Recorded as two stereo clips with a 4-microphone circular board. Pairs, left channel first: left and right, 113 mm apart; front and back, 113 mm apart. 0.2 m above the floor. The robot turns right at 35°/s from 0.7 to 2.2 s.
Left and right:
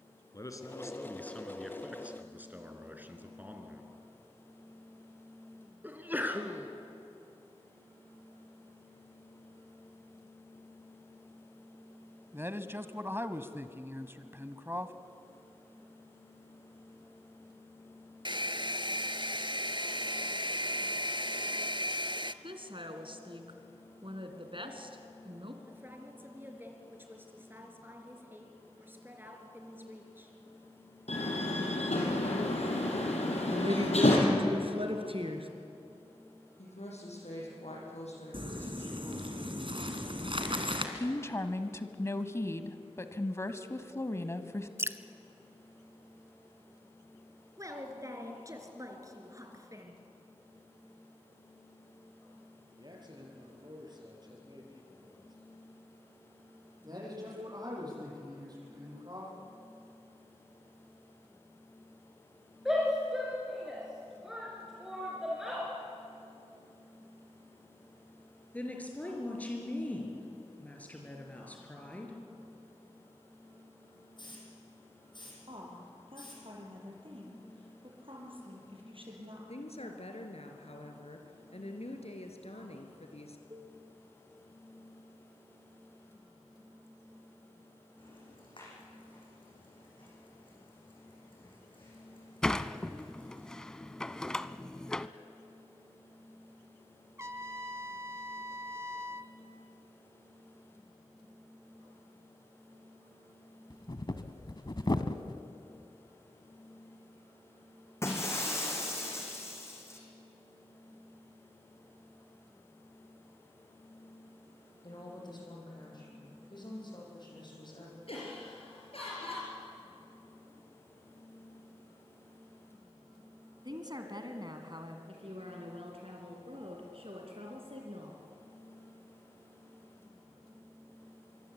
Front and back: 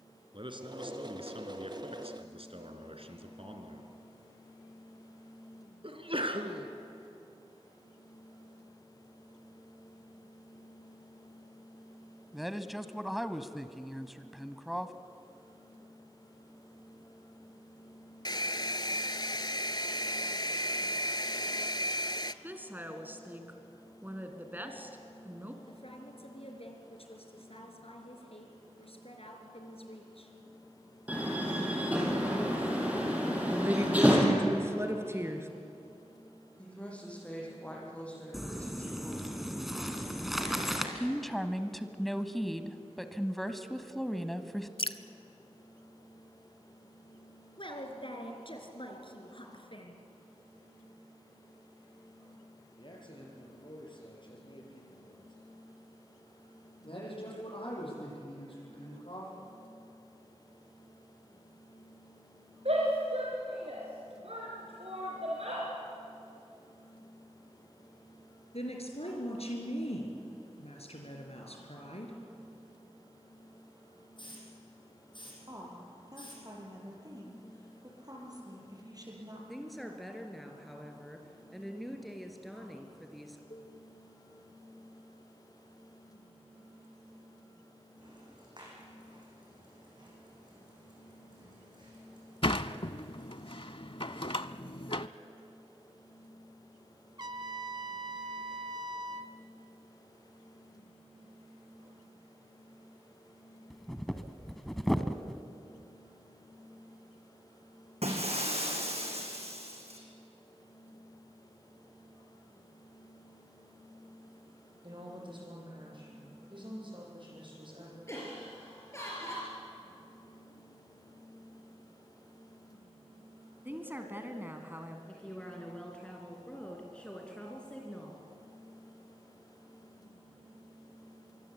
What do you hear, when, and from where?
0.3 s a man speaking: 145° left, 2.5 m; by 3.9 s 160° right, 2.5 m
5.8 s a sneeze: 160° right, 2.5 m
12.3 s a man speaking: 95° right, 1.0 m
18.2 s a hair dryer: 50° right, 0.7 m
22.4 s a woman speaking: 110° right, 2.5 m
25.6 s a woman speaking: 20° right, 3.5 m
31.1 s a door slam: 105° left, 4.5 m
33.5 s a woman speaking: 115° right, 3 m
36.6 s a woman speaking: 80° left, 7.5 m
38.3 s crumpling: 90° right, 2 m
41.0 s a woman speaking: 85° left, 1.1 m
44.8 s dripping: 25° right, 0.7 m
47.6 s a woman speaking: 35° right, 3.5 m
52.8 s a man speaking: 40° right, 5.5 m
56.8 s a man speaking: 35° right, 9 m
62.6 s a shout: 175° right, 3.5 m
68.5 s a woman speaking: 15° left, 4 m
74.2 s a hiss: 45° left, 7 m
75.5 s a woman speaking: 125° right, 6 m
79.5 s a woman speaking: 90° left, 3.5 m
83.5 s a cowbell: 35° right, 4 m
88.0 s ticking: 130° left, 9 m
92.4 s a sliding door: 10° left, 0.6 m
97.2 s a trumpet: 145° right, 0.9 m
103.7 s breathing: 85° left, 1.0 m
108.0 s breaking glass: 155° left, 4 m
114.8 s a woman speaking: 140° left, 8.5 m
118.1 s laughter: 65° left, 4.5 m
123.7 s a woman speaking: 115° right, 2.0 m
125.1 s a woman speaking: 80° right, 2.5 m